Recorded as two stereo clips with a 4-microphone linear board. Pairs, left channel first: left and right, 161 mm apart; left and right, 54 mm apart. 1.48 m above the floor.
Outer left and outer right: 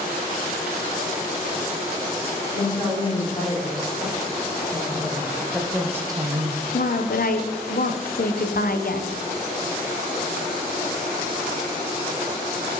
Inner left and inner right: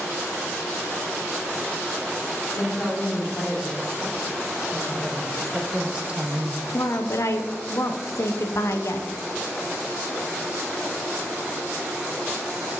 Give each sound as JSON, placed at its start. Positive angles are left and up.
{"t": 2.5, "sound": "a woman speaking", "side_deg": 25, "distance_m": 5.0}
{"t": 6.7, "sound": "a woman speaking", "side_deg": 65, "distance_m": 1.0}